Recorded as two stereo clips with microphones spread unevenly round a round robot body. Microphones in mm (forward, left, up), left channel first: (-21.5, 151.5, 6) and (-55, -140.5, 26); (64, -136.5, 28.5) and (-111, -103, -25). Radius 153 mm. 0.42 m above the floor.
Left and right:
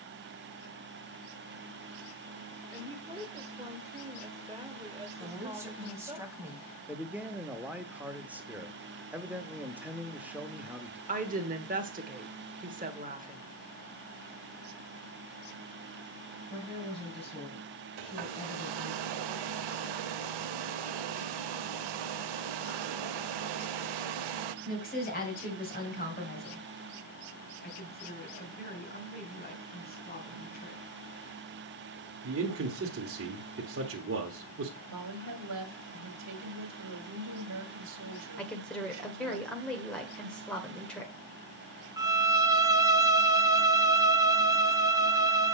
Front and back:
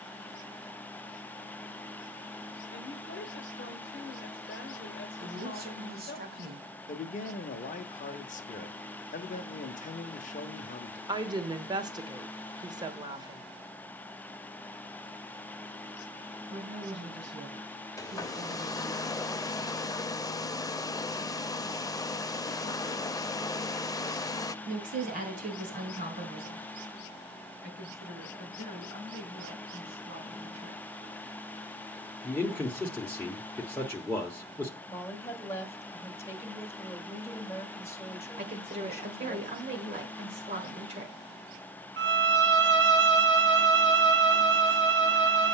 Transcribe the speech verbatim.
The lips are being stuck in. They began in a light-hearted spirit, evidently intending to show me how to do it. I didn't investigate, he said, laughing. Knix's attitude was uncompromising. I consider it a very unweighted piece of. The inconsistency, if such it was, was... Molly had left and had taken with her a wounded American soldier. I consider it a very unladylike and slovenly trick.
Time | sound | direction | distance
2.7 | a woman speaking | 20° right | 1.0 m
5.2 | a woman speaking | straight behind | 2 m
6.9 | a man speaking | 10° right | 0.8 m
11.1 | a woman speaking | 155° right | 1.6 m
16.5 | a woman speaking | 155° left | 2.5 m
18.0 | a hair dryer | 85° right | 0.5 m
24.6 | a woman speaking | 140° left | 3 m
27.6 | a woman speaking | 140° left | 3 m
32.2 | a man speaking | 105° right | 1.2 m
34.9 | a woman speaking | 95° right | 1.9 m
38.4 | a woman speaking | 165° left | 1.6 m
42.0 | a violin | 175° right | 1.0 m